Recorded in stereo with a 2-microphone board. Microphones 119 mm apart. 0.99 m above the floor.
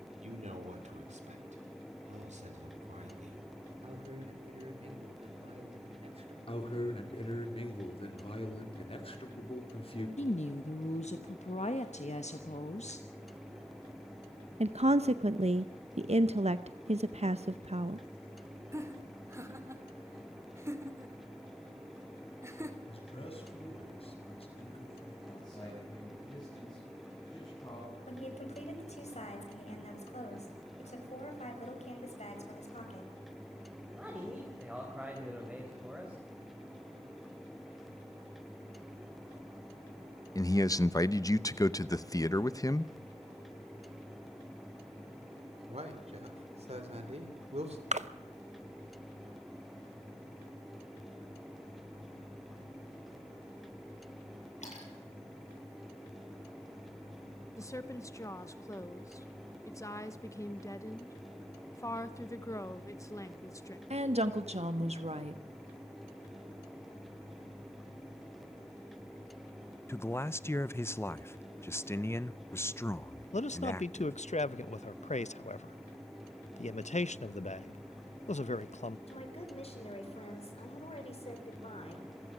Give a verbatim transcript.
You know what to expect, Anna said to him quietly. Outer and inner mingled in violent, inextricable confusion. He knew the rules of propriety, I suppose. And consequently, the intellect is a passive power. When he had completed the two sides and the hand that was closed, he took four or five little canvas bags from his pocket. Honey, they all cried you would obey for us. And he has invited you to go to the theater with him? Right, Jack. Certainly. Wilson. The serpent's jaws closed. Its eyes became deadened. Far through the grove its length was stretched. And Uncle John was right. To the last year of his life, Justinian was strong. Let us not be too extravagant with our praise, however. The imitation of the bag was a very clumsy. To my good missionary friends, I have already said goodbye.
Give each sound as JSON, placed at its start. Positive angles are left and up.
{"t": 0.2, "sound": "a man speaking", "side_deg": -80, "distance_m": 3.5}
{"t": 3.8, "sound": "a man speaking", "side_deg": -55, "distance_m": 3.5}
{"t": 6.5, "sound": "a man speaking", "side_deg": 55, "distance_m": 3.5}
{"t": 10.2, "sound": "a woman speaking", "side_deg": 70, "distance_m": 1.1}
{"t": 14.6, "sound": "a woman speaking", "side_deg": -65, "distance_m": 0.6}
{"t": 18.7, "sound": "laughter", "side_deg": -25, "distance_m": 2.5}
{"t": 22.8, "sound": "a man speaking", "side_deg": 55, "distance_m": 6.0}
{"t": 25.3, "sound": "a man speaking", "side_deg": 35, "distance_m": 6.5}
{"t": 28.1, "sound": "a woman speaking", "side_deg": 70, "distance_m": 5.5}
{"t": 33.9, "sound": "a man speaking", "side_deg": -5, "distance_m": 4.0}
{"t": 40.4, "sound": "a man speaking", "side_deg": 30, "distance_m": 0.7}
{"t": 45.7, "sound": "a man speaking", "side_deg": -60, "distance_m": 3.5}
{"t": 47.9, "sound": "a splash", "side_deg": -70, "distance_m": 0.9}
{"t": 54.6, "sound": "a splash", "side_deg": 75, "distance_m": 6.5}
{"t": 57.6, "sound": "a woman speaking", "side_deg": 25, "distance_m": 0.9}
{"t": 63.9, "sound": "a woman speaking", "side_deg": -65, "distance_m": 1.7}
{"t": 69.9, "sound": "a man speaking", "side_deg": 20, "distance_m": 0.6}
{"t": 73.3, "sound": "a man speaking", "side_deg": 75, "distance_m": 0.6}
{"t": 79.1, "sound": "a woman speaking", "side_deg": 60, "distance_m": 4.0}